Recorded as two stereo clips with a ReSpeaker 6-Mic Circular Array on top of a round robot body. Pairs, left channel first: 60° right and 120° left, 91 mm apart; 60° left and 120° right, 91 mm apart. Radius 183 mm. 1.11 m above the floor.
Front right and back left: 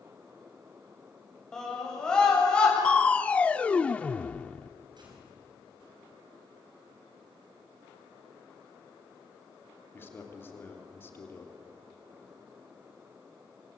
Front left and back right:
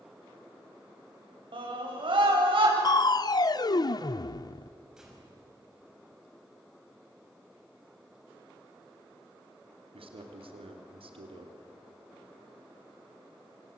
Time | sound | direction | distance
1.5 | a scream | 145° right | 8 m
2.8 | crushing | 15° left | 0.6 m
5.0 | a gunshot | 155° left | 5 m
9.9 | a man speaking | 125° right | 3 m